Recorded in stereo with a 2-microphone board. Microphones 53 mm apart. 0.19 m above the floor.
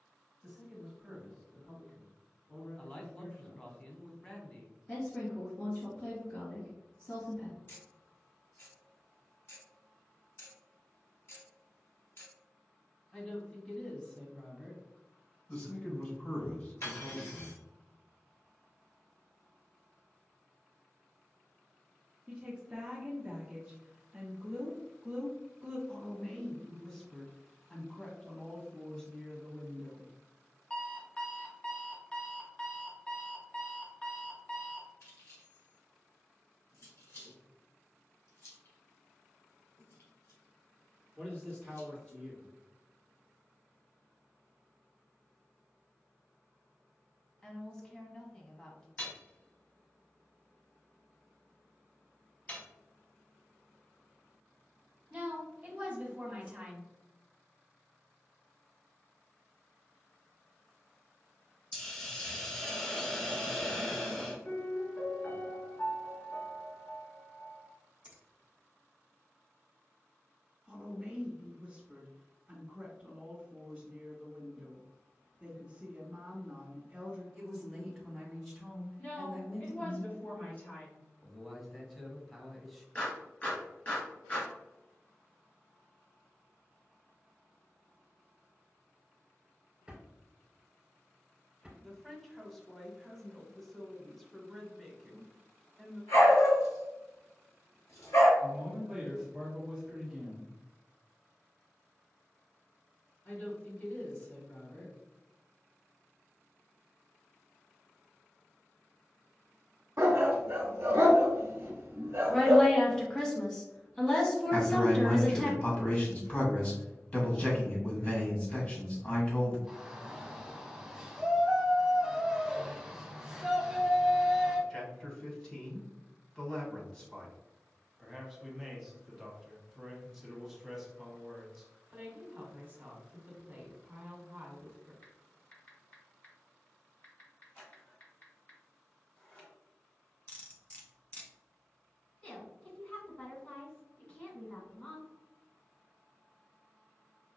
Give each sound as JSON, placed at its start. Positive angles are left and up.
{"t": 0.4, "sound": "a man speaking", "side_deg": -30, "distance_m": 1.8}
{"t": 2.8, "sound": "a man speaking", "side_deg": 20, "distance_m": 1.1}
{"t": 4.9, "sound": "a woman speaking", "side_deg": 35, "distance_m": 1.9}
{"t": 7.7, "sound": "ticking", "side_deg": 55, "distance_m": 1.2}
{"t": 13.1, "sound": "a woman speaking", "side_deg": 20, "distance_m": 1.3}
{"t": 15.5, "sound": "a man speaking", "side_deg": 35, "distance_m": 1.6}
{"t": 16.8, "sound": "cutlery clinking", "side_deg": 70, "distance_m": 1.5}
{"t": 22.3, "sound": "a woman speaking", "side_deg": -20, "distance_m": 1.0}
{"t": 25.9, "sound": "a woman speaking", "side_deg": 15, "distance_m": 1.1}
{"t": 30.7, "sound": "an alarm clock", "side_deg": 25, "distance_m": 1.0}
{"t": 35.0, "sound": "keys jangling", "side_deg": 60, "distance_m": 1.5}
{"t": 41.2, "sound": "a man speaking", "side_deg": 15, "distance_m": 1.8}
{"t": 47.4, "sound": "a woman speaking", "side_deg": 15, "distance_m": 1.1}
{"t": 49.0, "sound": "hammering", "side_deg": 35, "distance_m": 1.0}
{"t": 55.1, "sound": "a woman speaking", "side_deg": -20, "distance_m": 1.4}
{"t": 61.7, "sound": "a hiss", "side_deg": 10, "distance_m": 0.9}
{"t": 64.5, "sound": "a piano", "side_deg": 45, "distance_m": 1.5}
{"t": 68.0, "sound": "a finger snap", "side_deg": -25, "distance_m": 1.0}
{"t": 70.7, "sound": "a woman speaking", "side_deg": -10, "distance_m": 2.0}
{"t": 77.3, "sound": "a woman speaking", "side_deg": 0, "distance_m": 1.3}
{"t": 79.0, "sound": "a woman speaking", "side_deg": 35, "distance_m": 1.7}
{"t": 81.2, "sound": "a man speaking", "side_deg": 5, "distance_m": 1.1}
{"t": 83.0, "sound": "a clap", "side_deg": 30, "distance_m": 1.7}
{"t": 89.9, "sound": "a drawer", "side_deg": -15, "distance_m": 2.0}
{"t": 91.8, "sound": "a woman speaking", "side_deg": 5, "distance_m": 1.0}
{"t": 96.1, "sound": "a dog barking", "side_deg": 75, "distance_m": 1.3}
{"t": 98.4, "sound": "a man speaking", "side_deg": 0, "distance_m": 1.4}
{"t": 103.2, "sound": "a woman speaking", "side_deg": 45, "distance_m": 1.8}
{"t": 110.0, "sound": "a dog barking", "side_deg": -50, "distance_m": 1.0}
{"t": 112.3, "sound": "a woman speaking", "side_deg": 10, "distance_m": 1.3}
{"t": 114.5, "sound": "a man speaking", "side_deg": 30, "distance_m": 1.8}
{"t": 119.7, "sound": "a shout", "side_deg": -10, "distance_m": 1.0}
{"t": 124.7, "sound": "a man speaking", "side_deg": 15, "distance_m": 1.4}
{"t": 128.0, "sound": "a man speaking", "side_deg": -5, "distance_m": 1.2}
{"t": 131.9, "sound": "a woman speaking", "side_deg": -35, "distance_m": 1.3}
{"t": 135.0, "sound": "typing on a keyboard", "side_deg": 35, "distance_m": 1.4}
{"t": 137.6, "sound": "scissors", "side_deg": 30, "distance_m": 1.5}
{"t": 140.3, "sound": "cutlery clinking", "side_deg": 30, "distance_m": 0.8}
{"t": 142.2, "sound": "a woman speaking", "side_deg": 30, "distance_m": 1.8}